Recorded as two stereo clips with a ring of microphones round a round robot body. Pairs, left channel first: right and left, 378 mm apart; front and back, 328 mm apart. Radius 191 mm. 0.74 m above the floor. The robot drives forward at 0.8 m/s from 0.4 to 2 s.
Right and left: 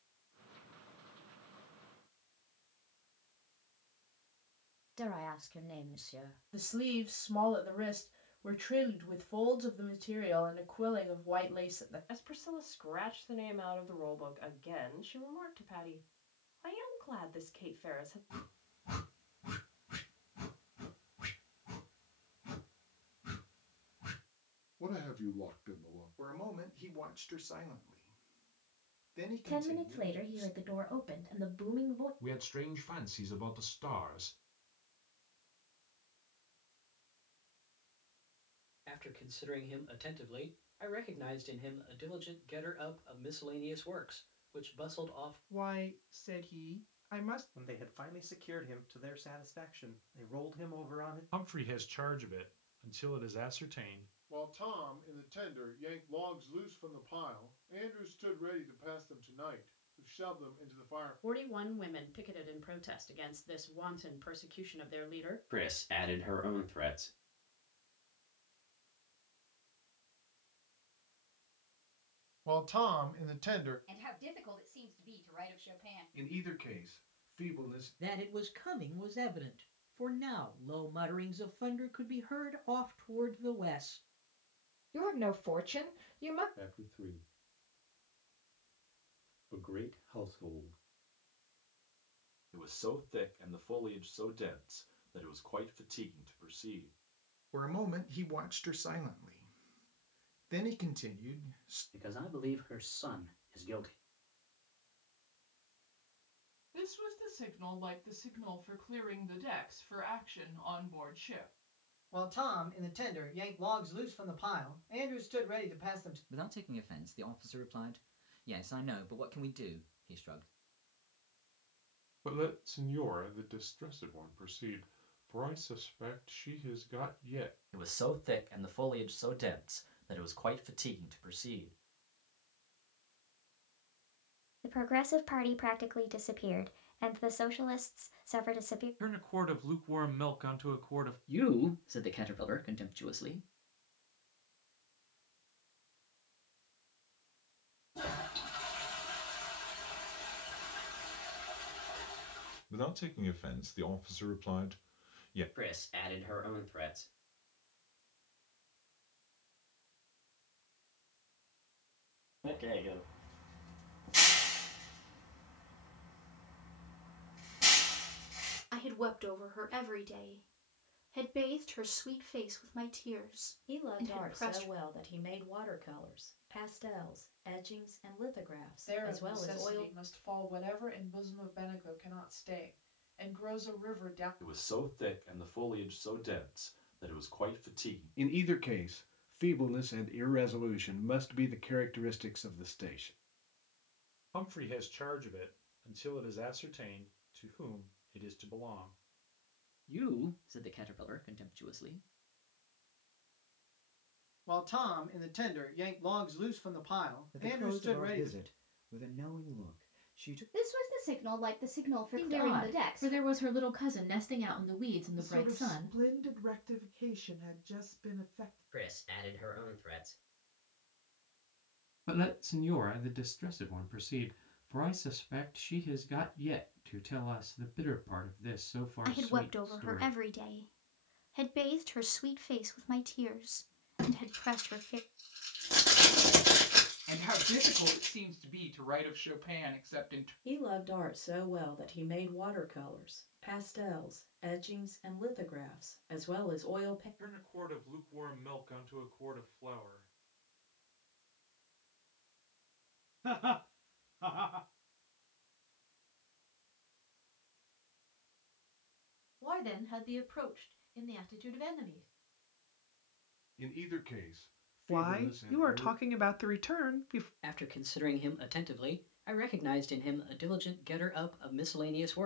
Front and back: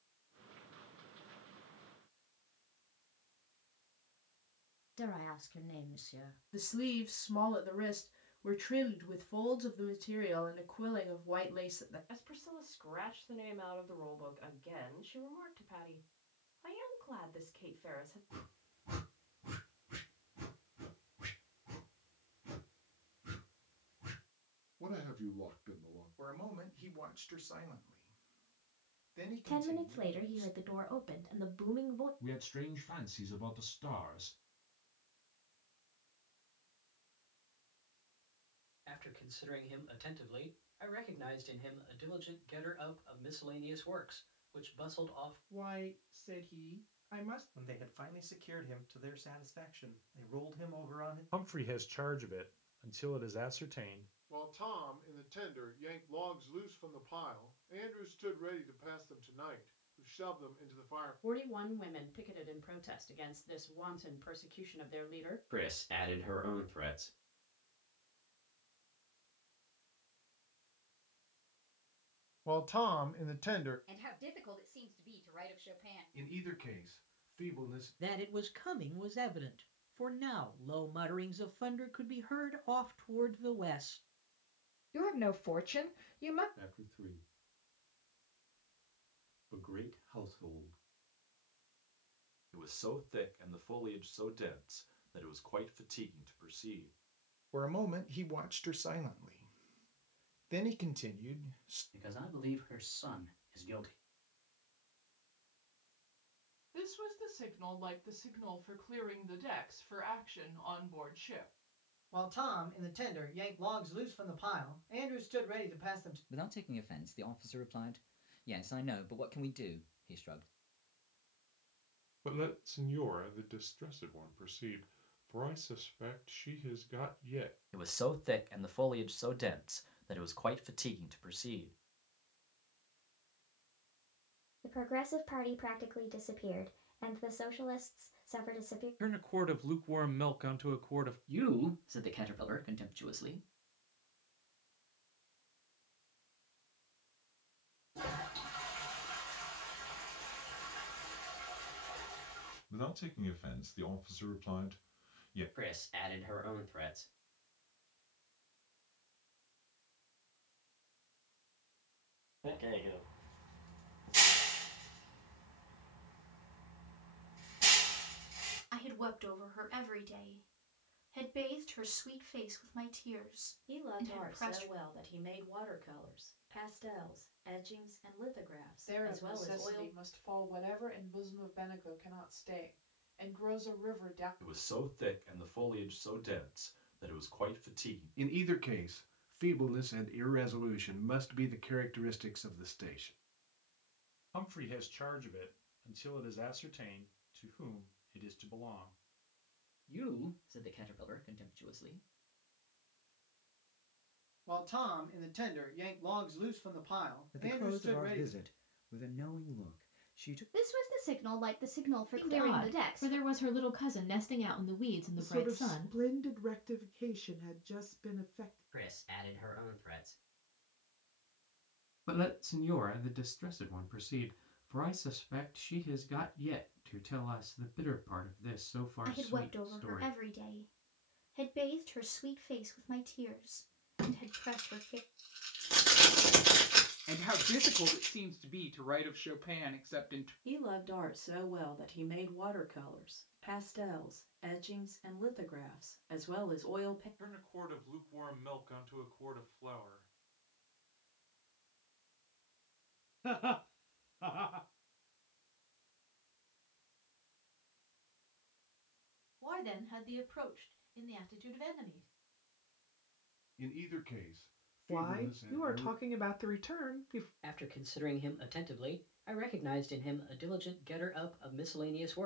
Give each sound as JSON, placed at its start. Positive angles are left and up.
{"t": 5.0, "sound": "a woman speaking", "azimuth_deg": 5, "distance_m": 0.7}
{"t": 6.5, "sound": "a woman speaking", "azimuth_deg": -5, "distance_m": 0.9}
{"t": 12.1, "sound": "a woman speaking", "azimuth_deg": -115, "distance_m": 1.1}
{"t": 18.3, "sound": "a whoosh", "azimuth_deg": -140, "distance_m": 2.0}
{"t": 24.8, "sound": "a man speaking", "azimuth_deg": -140, "distance_m": 1.0}
{"t": 26.2, "sound": "a man speaking", "azimuth_deg": 180, "distance_m": 1.9}
{"t": 29.5, "sound": "a woman speaking", "azimuth_deg": 150, "distance_m": 0.8}
{"t": 32.2, "sound": "a man speaking", "azimuth_deg": -50, "distance_m": 1.0}
{"t": 38.9, "sound": "a man speaking", "azimuth_deg": 180, "distance_m": 2.0}
{"t": 45.5, "sound": "a woman speaking", "azimuth_deg": -110, "distance_m": 1.0}
{"t": 47.5, "sound": "a man speaking", "azimuth_deg": -175, "distance_m": 1.1}
{"t": 51.3, "sound": "a man speaking", "azimuth_deg": 100, "distance_m": 0.6}
{"t": 54.3, "sound": "a man speaking", "azimuth_deg": 165, "distance_m": 1.5}
{"t": 61.2, "sound": "a woman speaking", "azimuth_deg": -45, "distance_m": 1.0}
{"t": 65.5, "sound": "a man speaking", "azimuth_deg": -135, "distance_m": 0.9}
{"t": 72.5, "sound": "a man speaking", "azimuth_deg": 85, "distance_m": 0.7}
{"t": 73.9, "sound": "a woman speaking", "azimuth_deg": 130, "distance_m": 1.3}
{"t": 76.1, "sound": "a man speaking", "azimuth_deg": -150, "distance_m": 2.0}
{"t": 78.0, "sound": "a man speaking", "azimuth_deg": 140, "distance_m": 0.6}
{"t": 84.9, "sound": "a woman speaking", "azimuth_deg": 30, "distance_m": 0.6}
{"t": 86.6, "sound": "a man speaking", "azimuth_deg": -170, "distance_m": 1.4}
{"t": 92.5, "sound": "a man speaking", "azimuth_deg": 160, "distance_m": 0.9}
{"t": 97.5, "sound": "a man speaking", "azimuth_deg": 125, "distance_m": 0.7}
{"t": 101.9, "sound": "a man speaking", "azimuth_deg": -175, "distance_m": 1.9}
{"t": 106.7, "sound": "a woman speaking", "azimuth_deg": 165, "distance_m": 2.0}
{"t": 112.1, "sound": "a man speaking", "azimuth_deg": -165, "distance_m": 2.5}
{"t": 116.3, "sound": "a man speaking", "azimuth_deg": 55, "distance_m": 0.6}
{"t": 122.2, "sound": "a man speaking", "azimuth_deg": 145, "distance_m": 0.8}
{"t": 127.7, "sound": "a man speaking", "azimuth_deg": 90, "distance_m": 0.9}
{"t": 134.6, "sound": "a woman speaking", "azimuth_deg": -75, "distance_m": 0.6}
{"t": 139.0, "sound": "a man speaking", "azimuth_deg": 125, "distance_m": 0.5}
{"t": 141.3, "sound": "a man speaking", "azimuth_deg": -145, "distance_m": 0.8}
{"t": 147.9, "sound": "a toilet flushing", "azimuth_deg": -170, "distance_m": 2.0}
{"t": 152.7, "sound": "a man speaking", "azimuth_deg": -40, "distance_m": 0.7}
{"t": 155.6, "sound": "a man speaking", "azimuth_deg": -160, "distance_m": 1.8}
{"t": 162.4, "sound": "a rattle", "azimuth_deg": 180, "distance_m": 1.4}
{"t": 168.7, "sound": "a woman speaking", "azimuth_deg": 180, "distance_m": 2.0}
{"t": 173.7, "sound": "a woman speaking", "azimuth_deg": -125, "distance_m": 1.4}
{"t": 178.9, "sound": "a woman speaking", "azimuth_deg": -135, "distance_m": 2.0}
{"t": 184.4, "sound": "a man speaking", "azimuth_deg": -170, "distance_m": 1.8}
{"t": 188.2, "sound": "a man speaking", "azimuth_deg": -155, "distance_m": 0.6}
{"t": 194.3, "sound": "a man speaking", "azimuth_deg": -20, "distance_m": 0.7}
{"t": 199.9, "sound": "a man speaking", "azimuth_deg": -50, "distance_m": 0.5}
{"t": 204.5, "sound": "a man speaking", "azimuth_deg": -130, "distance_m": 0.9}
{"t": 207.3, "sound": "a woman speaking", "azimuth_deg": 35, "distance_m": 0.6}
{"t": 210.5, "sound": "a woman speaking", "azimuth_deg": 155, "distance_m": 0.6}
{"t": 212.2, "sound": "a woman speaking", "azimuth_deg": 50, "distance_m": 1.0}
{"t": 215.2, "sound": "a woman speaking", "azimuth_deg": 90, "distance_m": 1.1}
{"t": 218.7, "sound": "a man speaking", "azimuth_deg": -125, "distance_m": 2.0}
{"t": 222.1, "sound": "a man speaking", "azimuth_deg": -35, "distance_m": 1.3}
{"t": 229.1, "sound": "a woman speaking", "azimuth_deg": -65, "distance_m": 0.6}
{"t": 234.0, "sound": "tape being pulled", "azimuth_deg": 170, "distance_m": 1.6}
{"t": 237.1, "sound": "a woman speaking", "azimuth_deg": 100, "distance_m": 1.4}
{"t": 240.4, "sound": "a woman speaking", "azimuth_deg": -145, "distance_m": 1.4}
{"t": 247.2, "sound": "a man speaking", "azimuth_deg": 155, "distance_m": 1.5}
{"t": 253.2, "sound": "laughter", "azimuth_deg": 85, "distance_m": 1.3}
{"t": 259.4, "sound": "a woman speaking", "azimuth_deg": -135, "distance_m": 1.7}
{"t": 263.6, "sound": "a man speaking", "azimuth_deg": -55, "distance_m": 1.1}
{"t": 264.9, "sound": "a woman speaking", "azimuth_deg": -70, "distance_m": 0.5}
{"t": 267.4, "sound": "a man speaking", "azimuth_deg": -95, "distance_m": 0.8}